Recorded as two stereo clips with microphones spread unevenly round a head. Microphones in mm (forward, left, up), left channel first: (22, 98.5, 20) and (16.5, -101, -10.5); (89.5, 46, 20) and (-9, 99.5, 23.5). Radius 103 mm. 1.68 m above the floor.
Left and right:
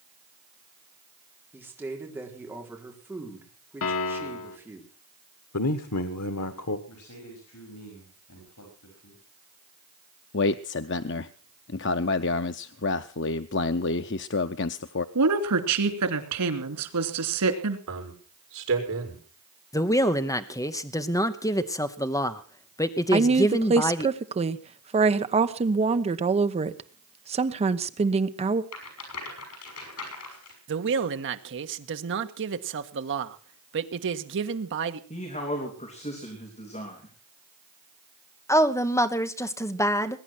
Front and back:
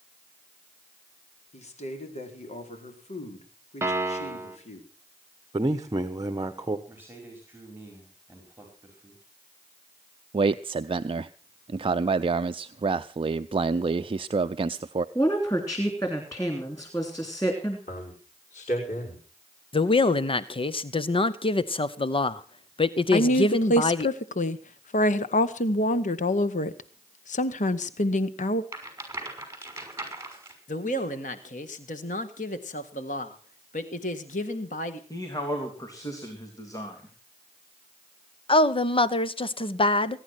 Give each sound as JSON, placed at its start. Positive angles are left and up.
{"t": 1.5, "sound": "a woman speaking", "azimuth_deg": -10, "distance_m": 4.0}
{"t": 3.8, "sound": "a piano", "azimuth_deg": 85, "distance_m": 1.3}
{"t": 5.5, "sound": "a man speaking", "azimuth_deg": 95, "distance_m": 1.3}
{"t": 6.9, "sound": "a man speaking", "azimuth_deg": 80, "distance_m": 5.0}
{"t": 10.3, "sound": "a man speaking", "azimuth_deg": 115, "distance_m": 0.5}
{"t": 15.2, "sound": "a woman speaking", "azimuth_deg": -105, "distance_m": 3.0}
{"t": 17.9, "sound": "a man speaking", "azimuth_deg": -75, "distance_m": 5.5}
{"t": 19.7, "sound": "a man speaking", "azimuth_deg": 15, "distance_m": 0.8}
{"t": 23.1, "sound": "a woman speaking", "azimuth_deg": -30, "distance_m": 1.1}
{"t": 28.7, "sound": "a rattle", "azimuth_deg": 85, "distance_m": 6.0}
{"t": 30.7, "sound": "a man speaking", "azimuth_deg": -60, "distance_m": 1.5}
{"t": 35.1, "sound": "a man speaking", "azimuth_deg": 30, "distance_m": 3.5}
{"t": 38.5, "sound": "a woman speaking", "azimuth_deg": 10, "distance_m": 1.3}